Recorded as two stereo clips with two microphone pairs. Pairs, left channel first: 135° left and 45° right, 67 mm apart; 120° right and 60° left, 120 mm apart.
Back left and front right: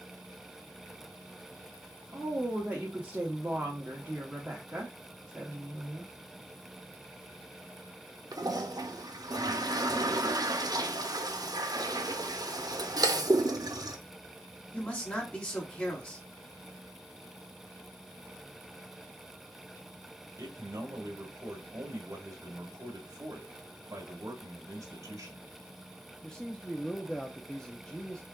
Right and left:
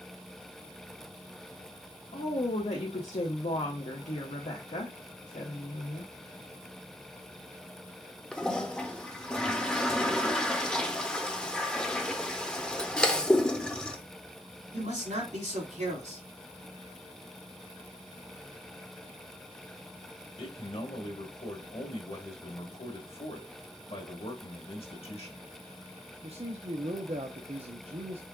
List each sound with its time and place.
2.1 s a woman speaking: 110° right, 1.2 m
8.3 s a toilet flushing: 35° right, 0.7 m
14.7 s a man speaking: 70° left, 3 m
20.4 s a man speaking: 80° right, 1.7 m
26.2 s a man speaking: 60° left, 0.7 m